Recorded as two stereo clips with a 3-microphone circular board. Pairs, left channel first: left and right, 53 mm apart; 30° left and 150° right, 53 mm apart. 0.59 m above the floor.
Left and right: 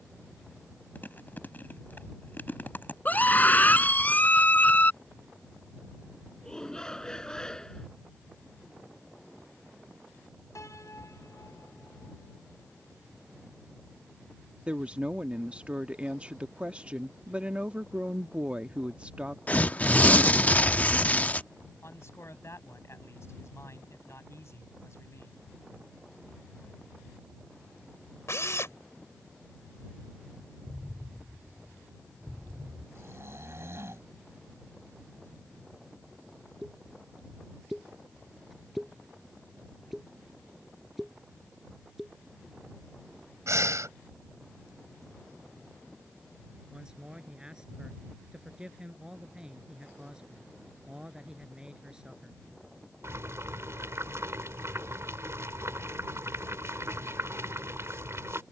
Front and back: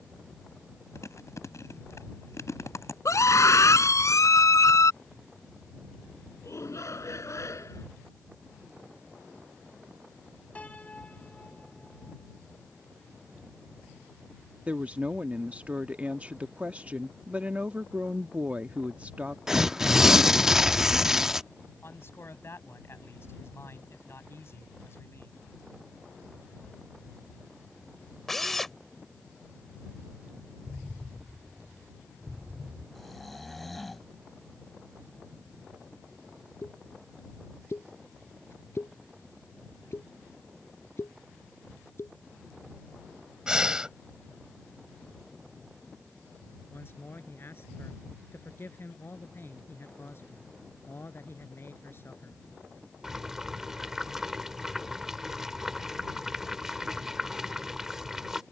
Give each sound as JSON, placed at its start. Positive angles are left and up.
{"t": 0.9, "sound": "chewing", "azimuth_deg": 40}
{"t": 3.0, "sound": "a scream", "azimuth_deg": 35}
{"t": 6.4, "sound": "a shout", "azimuth_deg": 15}
{"t": 10.6, "sound": "a piano", "azimuth_deg": 90}
{"t": 14.7, "sound": "a woman speaking", "azimuth_deg": -125}
{"t": 19.5, "sound": "tearing paper", "azimuth_deg": 135}
{"t": 21.8, "sound": "a man speaking", "azimuth_deg": 65}
{"t": 28.3, "sound": "a drill", "azimuth_deg": 115}
{"t": 30.7, "sound": "an explosion", "azimuth_deg": 155}
{"t": 33.0, "sound": "snoring", "azimuth_deg": -55}
{"t": 36.6, "sound": "a pop", "azimuth_deg": 0}
{"t": 43.5, "sound": "breathing", "azimuth_deg": -75}
{"t": 46.7, "sound": "a man speaking", "azimuth_deg": -15}
{"t": 53.0, "sound": "boiling", "azimuth_deg": -70}